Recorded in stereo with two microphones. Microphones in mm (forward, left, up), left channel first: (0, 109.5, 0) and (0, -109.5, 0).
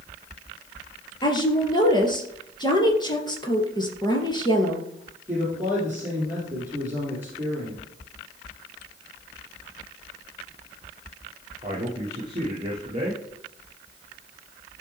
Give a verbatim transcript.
As you will notice, Johnny Chuck's coat is brownish yellow. He had applied the same method to his own experiment. I hope you succeeded yesterday.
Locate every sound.
1.2 s a woman speaking: 20° left (ahead or behind), 3 m
5.3 s a man speaking: 10° right (ahead or behind), 4.5 m
11.6 s a man speaking: 30° right (ahead or behind), 7 m